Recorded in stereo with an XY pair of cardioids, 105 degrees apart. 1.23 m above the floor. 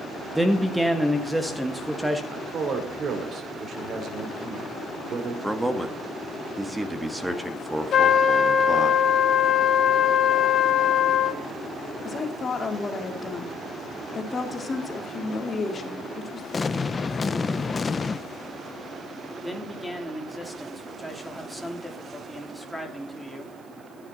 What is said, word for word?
Then began an existence which I should call peerless, which it has no meaning. For a moment, he seemed to be searching for a fulfilling reply. As I thought on what I had done, I felt a sense of humiliation, which was... Then began an existence which I shall have some difficulty in describing to you.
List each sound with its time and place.
0.3 s a man speaking: 10° right, 1.5 m
2.3 s a man speaking: 55° right, 4 m
5.4 s a man speaking: 10° right, 1.7 m
7.9 s a trumpet: 55° left, 2.5 m
12.0 s a woman speaking: 35° left, 2.5 m
16.5 s an explosion: 30° left, 0.6 m
19.4 s a man speaking: straight ahead, 3.5 m